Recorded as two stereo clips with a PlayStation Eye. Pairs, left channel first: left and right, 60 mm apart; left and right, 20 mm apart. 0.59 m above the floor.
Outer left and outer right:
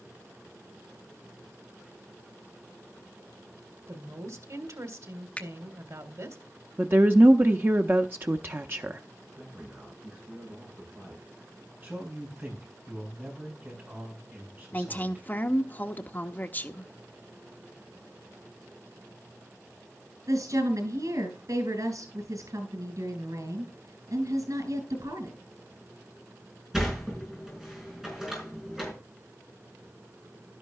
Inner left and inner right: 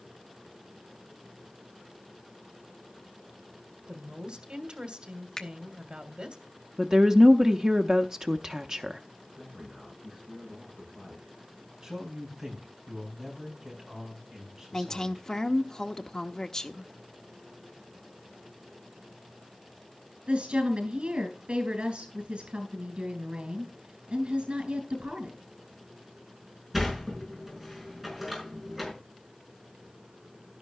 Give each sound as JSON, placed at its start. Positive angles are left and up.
{"t": 3.9, "sound": "a woman speaking", "side_deg": -60, "distance_m": 2.0}
{"t": 5.4, "sound": "a finger snap", "side_deg": 20, "distance_m": 0.9}
{"t": 6.8, "sound": "a woman speaking", "side_deg": -35, "distance_m": 0.6}
{"t": 9.3, "sound": "a man speaking", "side_deg": -30, "distance_m": 6.5}
{"t": 11.8, "sound": "a man speaking", "side_deg": -30, "distance_m": 5.0}
{"t": 14.7, "sound": "a woman speaking", "side_deg": 30, "distance_m": 1.1}
{"t": 20.3, "sound": "a woman speaking", "side_deg": -70, "distance_m": 4.0}
{"t": 26.7, "sound": "a sliding door", "side_deg": -10, "distance_m": 5.0}